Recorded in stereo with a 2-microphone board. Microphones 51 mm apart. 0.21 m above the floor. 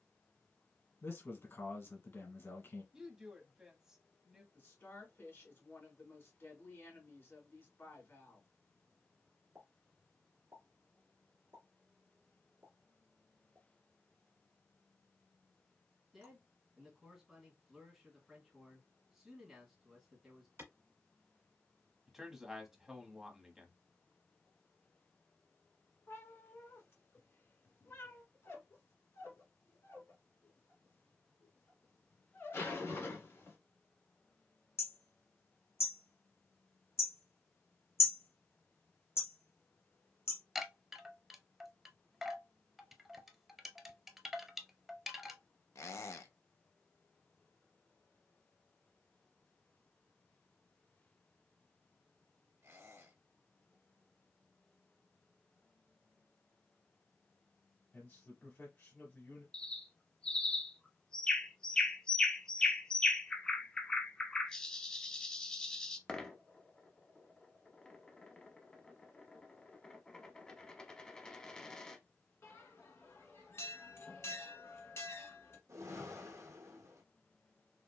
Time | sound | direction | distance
1.0 | a man speaking | 50° left (ahead or behind) | 1.8 m
2.9 | a woman speaking | 10° right (ahead or behind) | 1.1 m
4.5 | a woman speaking | 45° left (ahead or behind) | 2 m
9.6 | a pop | 60° right (ahead or behind) | 1.4 m
16.1 | a man speaking | 5° right (ahead or behind) | 1.9 m
20.6 | a clap | 50° right (ahead or behind) | 1.6 m
22.1 | a man speaking | 10° right (ahead or behind) | 1.2 m
26.1 | a cat meowing | 50° left (ahead or behind) | 1.3 m
28.3 | a squeak | 55° left (ahead or behind) | 1.8 m
32.5 | a zipper | 55° left (ahead or behind) | 2.5 m
34.8 | hammering | 55° left (ahead or behind) | 0.8 m
40.5 | a chime | 5° right (ahead or behind) | 0.6 m
45.8 | a squeak | 65° left (ahead or behind) | 0.5 m
52.6 | a squeak | 50° right (ahead or behind) | 1.6 m
57.9 | a man speaking | 35° left (ahead or behind) | 1.2 m
59.5 | a bird | 15° left (ahead or behind) | 0.7 m
66.1 | a dropped coin | 15° left (ahead or behind) | 0.7 m
72.4 | a bell | 55° left (ahead or behind) | 0.7 m
75.7 | a whoosh | 80° right | 1.4 m